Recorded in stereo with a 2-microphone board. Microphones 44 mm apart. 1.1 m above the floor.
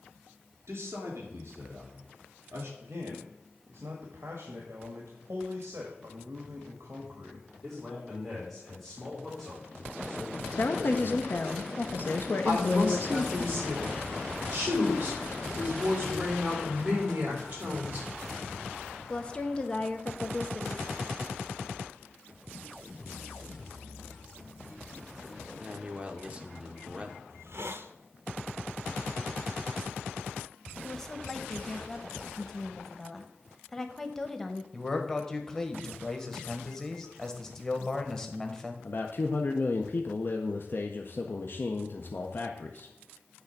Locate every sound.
0.7 s a man speaking: 60° right (ahead or behind), 3 m
2.8 s a man speaking: 65° right (ahead or behind), 1.3 m
7.6 s a man speaking: centre (ahead or behind), 2.5 m
10.6 s a woman speaking: 45° left (ahead or behind), 0.8 m
12.4 s a woman speaking: 35° right (ahead or behind), 4 m
19.1 s a woman speaking: 20° left (ahead or behind), 0.7 m
25.6 s a man speaking: 25° right (ahead or behind), 0.7 m
27.3 s a hiss: 65° right (ahead or behind), 0.6 m
30.8 s a woman speaking: 10° left (ahead or behind), 0.9 m
34.7 s a man speaking: 10° left (ahead or behind), 1.1 m
38.8 s a man speaking: 45° left (ahead or behind), 0.6 m